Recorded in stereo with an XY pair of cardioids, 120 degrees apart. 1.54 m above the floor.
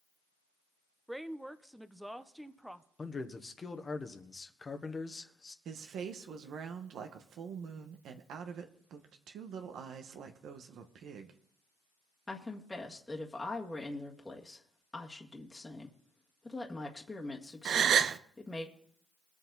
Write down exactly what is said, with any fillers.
Brain works an exhausting process. Hundreds of skilled artisans, carpenters. His face was round like a full moon, and out of it looked two little eyes like those of a pig. I confess that if I were in their place, I should do the same. But let my experiment succeed. It may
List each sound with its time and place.
1.1 s a woman speaking: 5° right, 0.8 m
3.0 s a man speaking: 20° left, 1.3 m
5.7 s a woman speaking: 60° right, 1.3 m
12.3 s a woman speaking: 10° left, 1.8 m
17.6 s a gasp: 55° right, 0.6 m